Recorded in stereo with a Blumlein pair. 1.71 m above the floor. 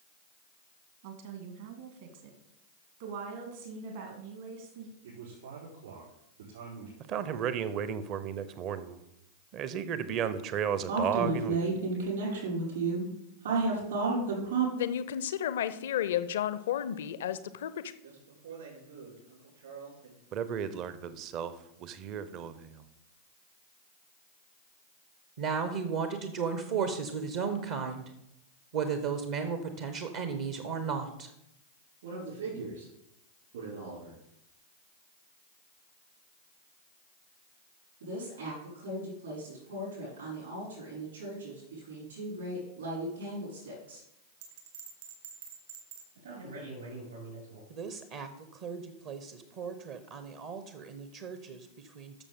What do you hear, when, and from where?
1.0 s a woman speaking: 55° right, 2 m
3.0 s a woman speaking: 60° right, 2.5 m
5.0 s a man speaking: 60° right, 4 m
7.0 s a man speaking: 35° right, 0.8 m
10.9 s a woman speaking: 60° right, 5.5 m
14.8 s a woman speaking: 60° left, 0.6 m
18.0 s a man speaking: 65° right, 5.5 m
20.3 s a man speaking: 35° right, 0.7 m
25.4 s a woman speaking: 50° right, 1.0 m
32.0 s a man speaking: 65° right, 5 m
38.0 s a woman speaking: 70° right, 5.5 m
44.4 s a bell: 55° right, 2 m
46.1 s a man speaking: 65° right, 5.5 m
47.7 s a woman speaking: 45° right, 0.9 m